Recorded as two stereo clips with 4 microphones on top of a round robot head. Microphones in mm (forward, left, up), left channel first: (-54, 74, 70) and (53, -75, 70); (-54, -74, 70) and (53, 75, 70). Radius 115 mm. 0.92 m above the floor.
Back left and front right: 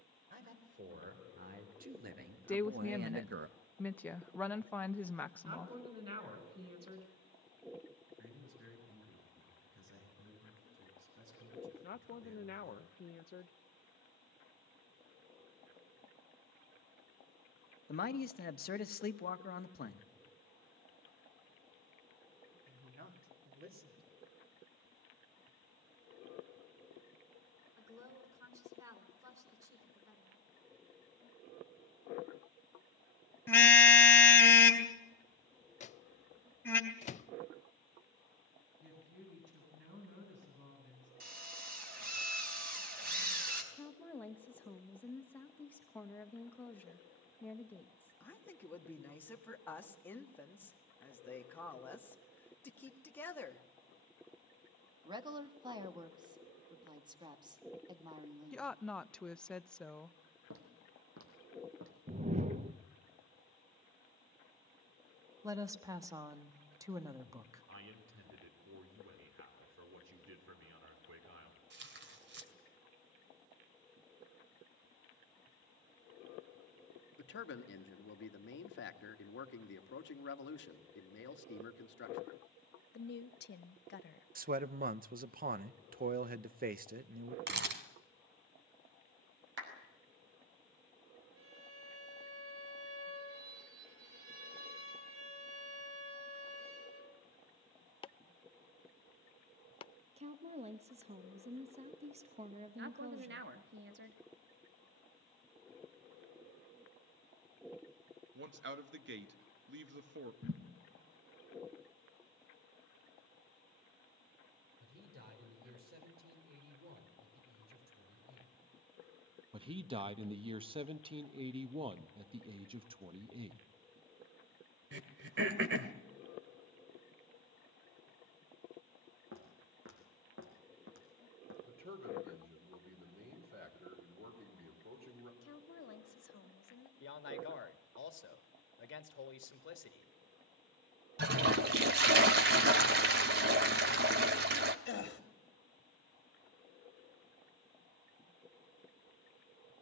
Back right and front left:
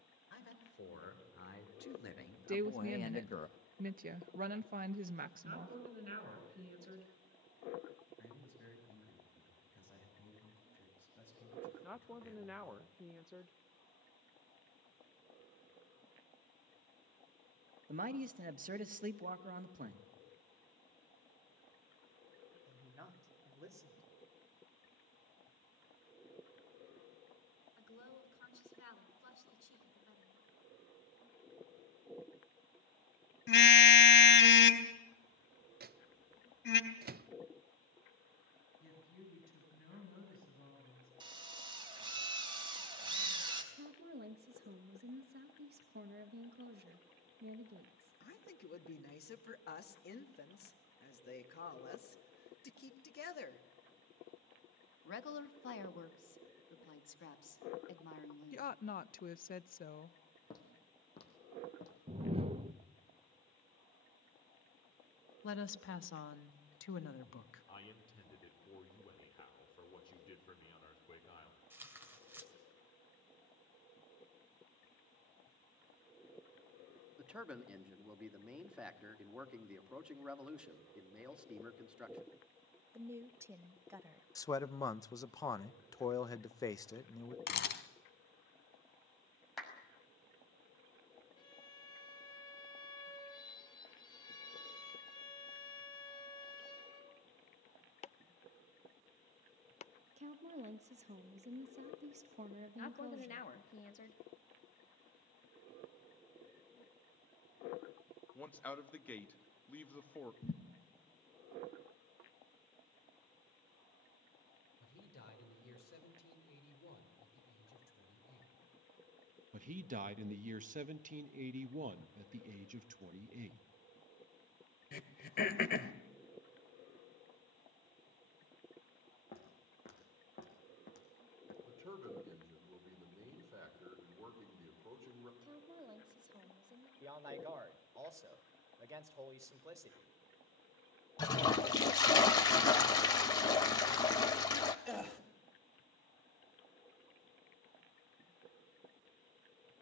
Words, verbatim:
Two living, Stay a with boy me a and minute. a girl. Mitya, run and find his Maximov. Half of an hour, he answered. Not more than an hour, he answered. The mightiest and absurdest sleepwalker on the planet. And he knocked and listened. A glow of conscious valor flushed the cheek of the governor. Yet Beauty took no notice of all this. Commodore Lynx's home was in the southeast corner of the enclosure, near the gates. I think it would be nicer for us infants, as they call us, to keep together. Regular fireworks, replied Scraps, admiringly. He ought not to have said so. Let us pass on to another book. I intended it for you anyhow, for what you did for me on Earthquake Island. The turbine engine will be the main factor in working the approaching revolution in mail steamer construction. The new tin gutter. Sweat of months was upon it, toil had defaced it, and it would... Countmore Lynx's home was in the southeast corner of the enclosure. Not more than an hour, he answered. Once out of the gate, leave the fort. But he died in the year seventeen eighty-one at the age of twenty-eight. But he died in the year seventeen eighty-one at the age of twenty-eight. The turbine engine will be the main factor in working the approaching... Re- Countmore Lynx's home was in... Be on thy guard, also, against holy simplicity. Ugh.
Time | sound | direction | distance
0.3 | a man speaking | 100° right | 3.5 m
2.5 | a woman speaking | 45° left | 0.7 m
5.4 | a woman speaking | 5° left | 6.5 m
8.2 | a man speaking | 45° right | 7.5 m
11.8 | a woman speaking | 140° left | 0.7 m
17.9 | a man speaking | 95° left | 1.2 m
22.7 | a man speaking | 20° right | 3.5 m
27.8 | a woman speaking | 130° right | 4.5 m
33.5 | a car horn | 155° right | 3 m
35.8 | a microwave | 80° left | 0.5 m
38.8 | a woman speaking | 85° right | 8.5 m
41.2 | a drill | 10° right | 4 m
43.7 | a woman speaking | 45° left | 1.3 m
48.2 | a woman speaking | 155° right | 2.0 m
55.0 | a woman speaking | 120° right | 1.7 m
58.5 | a woman speaking | 150° right | 0.6 m
60.5 | footsteps | 55° right | 2.5 m
62.1 | a whoosh | 5° right | 0.8 m
65.4 | a woman speaking | 130° right | 1.3 m
67.7 | a man speaking | 60° right | 3 m
71.7 | tearing paper | 25° right | 2 m
77.2 | a man speaking | 140° left | 1.8 m
82.9 | a woman speaking | 130° left | 0.9 m
84.3 | a man speaking | 60° right | 0.8 m
87.5 | a camera shutter | 90° right | 2 m
89.6 | a clap | 35° right | 5.5 m
91.4 | a violin | 60° right | 4 m
98.0 | chopping | 175° right | 0.5 m
100.2 | a woman speaking | straight ahead | 0.9 m
102.8 | a woman speaking | 75° right | 1.4 m
108.3 | a man speaking | 45° right | 1.4 m
110.4 | a thud | 80° right | 1.2 m
114.8 | a man speaking | 90° right | 5 m
119.5 | a man speaking | 5° left | 0.9 m
124.9 | throat clearing | 85° right | 1.6 m
129.3 | footsteps | 65° right | 4.5 m
131.7 | a man speaking | 20° right | 4 m
135.4 | a woman speaking | 120° left | 1.7 m
137.0 | a man speaking | 130° left | 1.8 m
141.2 | a toilet flushing | 60° right | 0.8 m
144.8 | a gasp | 145° left | 2.5 m